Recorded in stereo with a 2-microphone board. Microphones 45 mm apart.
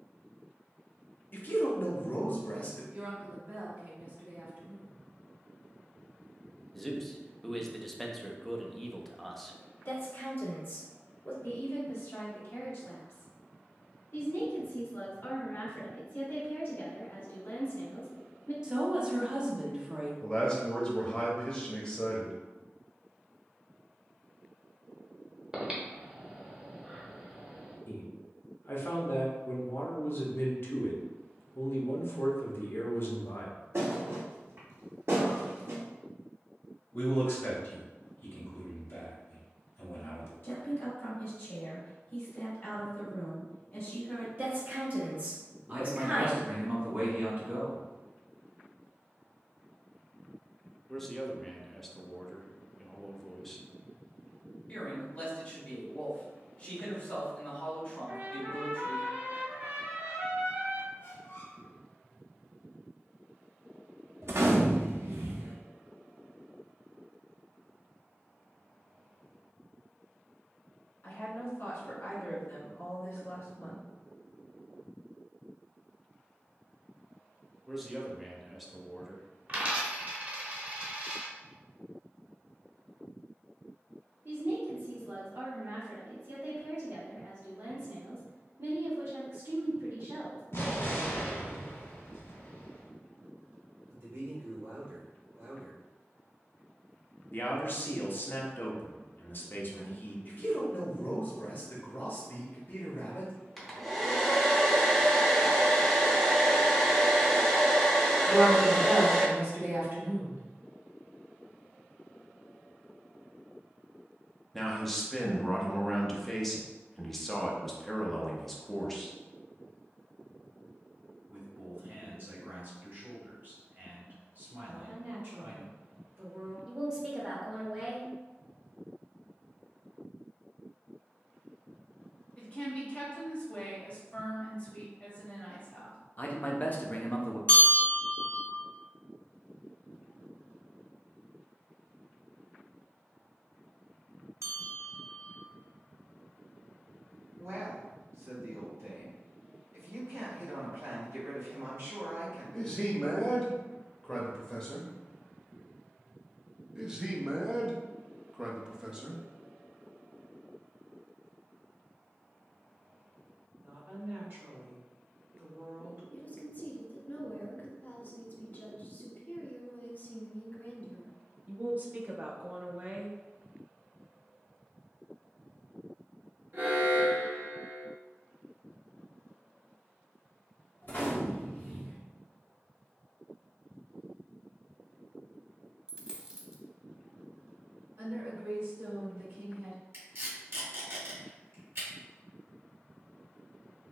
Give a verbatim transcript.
If you don't know Rosebreast... Your uncle Bell came yesterday afternoon. Zeus, who is the dispenser of good and evil to us. That's countenance. What they even bestride the carriage lamps. These naked sea slugs are hermaphrodites, yet they pair together, as do land snails. So was her husband, Freud. The last words were high-pitched and excited. I found that when water was admitted to it, only one-fourth of the air was imbibed. We will expect you, he concluded emphatically, and went out. Jumping up from his chair, he stepped out of the room, and she heard, "That's countenance." I have my best to bring him on the way he ought to go. Where's the other man? Asked the warder in a hollow voice. Fearing lest it should be a wolf, she hid herself in the hollow trunk of the willow tree. I had no thoughts for either of them all this last month. Where's the other man? Asked the warder. These naked sea slugs are hermaphrodites, yet they pair together, as do land snails, many of which have extremely pretty shells. The beating grew louder, louder. The outer seal snapped open, and the spaceman heaved. If you don't know Rosebreast, the grosbeak, Peter Rabbit. Your uncle Bell came yesterday afternoon. Now his spin brought him around to face it, and he saw it was paralleling his course. With both hands, I grasped her shoulders, and, smiling, unnatural. The world. You won't speak about going away? It can be kept in this way, as firm and sweet as in an ice hop. I did my best to bring him up the way. Well, said the old dame, if you can't hit on a plan to get rid of him, I'm sure I can. Is he mad? Cried the professor. Is he mad? Cried the professor. Not unnaturally. The world. It was conceded that nowhere could Palisades be judged superior by its scenery and grandeur. You won't speak about going away? Under a great stone, the king had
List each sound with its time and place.
1.3 s a man speaking: 45° left (ahead or behind), 0.7 m; by 2.8 s 30° left (ahead or behind), 0.8 m
2.9 s a woman speaking: 40° right (ahead or behind), 1.0 m
6.7 s a man speaking: centre (ahead or behind), 0.5 m
9.8 s a woman speaking: 45° left (ahead or behind), 1.5 m
11.4 s a woman speaking: 60° left (ahead or behind), 1.8 m
14.1 s a woman speaking: 50° left (ahead or behind), 1.6 m
18.6 s a woman speaking: 20° right (ahead or behind), 0.8 m
20.2 s a man speaking: 15° left (ahead or behind), 0.6 m
25.5 s breathing: 15° right (ahead or behind), 0.9 m
27.9 s a man speaking: 55° left (ahead or behind), 0.7 m
33.7 s a thud: 65° right (ahead or behind), 1.8 m
36.9 s a man speaking: 60° left (ahead or behind), 1.7 m
40.4 s a woman speaking: 55° left (ahead or behind), 1.7 m
44.4 s a woman speaking: 40° right (ahead or behind), 1.1 m
45.7 s a man speaking: 40° right (ahead or behind), 1.4 m
50.9 s a man speaking: centre (ahead or behind), 0.5 m
54.7 s a man speaking: 35° left (ahead or behind), 1.8 m
58.1 s a trumpet: 85° right, 1.9 m
61.0 s a squeak: 60° left (ahead or behind), 1.1 m
64.2 s a gunshot: 70° right (ahead or behind), 0.5 m
71.0 s a woman speaking: 60° left (ahead or behind), 1.9 m
77.7 s a man speaking: 5° right (ahead or behind), 0.6 m
79.5 s a dropped coin: 40° right (ahead or behind), 0.8 m
84.2 s a woman speaking: 70° right (ahead or behind), 1.5 m
90.5 s an explosion: 65° left (ahead or behind), 1.1 m
93.9 s a man speaking: 70° right (ahead or behind), 1.9 m
97.3 s a man speaking: 45° left (ahead or behind), 0.7 m
100.2 s a man speaking: 45° left (ahead or behind), 0.7 m
103.6 s a hair dryer: 5° left (ahead or behind), 0.8 m
108.3 s a woman speaking: 50° right (ahead or behind), 1.6 m
114.5 s a man speaking: 5° left (ahead or behind), 0.6 m
121.3 s a man speaking: 45° right (ahead or behind), 1.3 m
124.6 s a woman speaking: 60° right (ahead or behind), 1.3 m
126.7 s a woman speaking: 15° right (ahead or behind), 1.1 m
132.4 s a woman speaking: 25° left (ahead or behind), 1.1 m
136.2 s a man speaking: 35° left (ahead or behind), 0.5 m
137.5 s a bell: 40° left (ahead or behind), 1.5 m
144.4 s a bell: 85° right, 0.6 m
147.4 s a man speaking: 75° right (ahead or behind), 1.8 m
152.5 s a man speaking: 10° left (ahead or behind), 0.7 m
156.8 s a man speaking: 15° right (ahead or behind), 0.7 m
163.6 s a woman speaking: 55° right (ahead or behind), 1.8 m
166.1 s a woman speaking: 35° left (ahead or behind), 0.7 m
171.5 s a woman speaking: 40° right (ahead or behind), 0.7 m
176.5 s an alarm: 50° right (ahead or behind), 1.3 m
180.8 s a gunshot: 45° left (ahead or behind), 1.3 m
185.9 s a dropped coin: 15° right (ahead or behind), 0.6 m
188.0 s a woman speaking: 75° right (ahead or behind), 1.7 m
189.9 s tape being pulled: 70° right (ahead or behind), 1.9 m